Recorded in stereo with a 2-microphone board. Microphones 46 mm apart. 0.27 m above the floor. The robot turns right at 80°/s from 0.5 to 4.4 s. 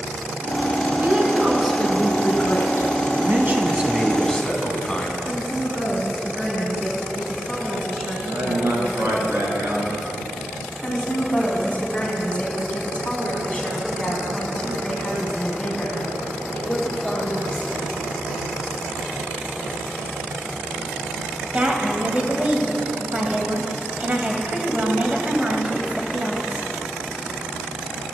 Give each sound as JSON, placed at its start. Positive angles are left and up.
{"t": 1.0, "sound": "a woman speaking", "azimuth_deg": -55, "distance_m": 2.5}
{"t": 3.1, "sound": "a man speaking", "azimuth_deg": -80, "distance_m": 2.5}
{"t": 5.2, "sound": "a woman speaking", "side_deg": 5, "distance_m": 2.5}
{"t": 8.3, "sound": "a man speaking", "side_deg": -70, "distance_m": 3.5}
{"t": 10.8, "sound": "a woman speaking", "side_deg": 25, "distance_m": 2.5}
{"t": 16.6, "sound": "a woman speaking", "side_deg": 20, "distance_m": 1.5}
{"t": 21.5, "sound": "a woman speaking", "side_deg": -30, "distance_m": 1.7}